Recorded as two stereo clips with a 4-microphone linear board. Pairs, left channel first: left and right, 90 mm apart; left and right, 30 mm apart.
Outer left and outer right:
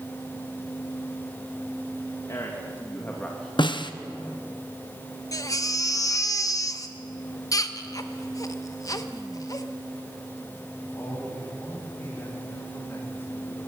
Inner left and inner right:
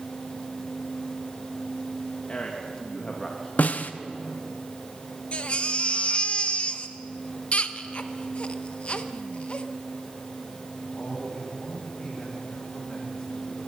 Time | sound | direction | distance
2.3 | a man speaking | 40° left (ahead or behind) | 1.8 m
3.6 | a snare drum | 70° left (ahead or behind) | 0.9 m
5.3 | a baby crying | 40° left (ahead or behind) | 1.0 m
10.9 | a man speaking | 30° left (ahead or behind) | 9 m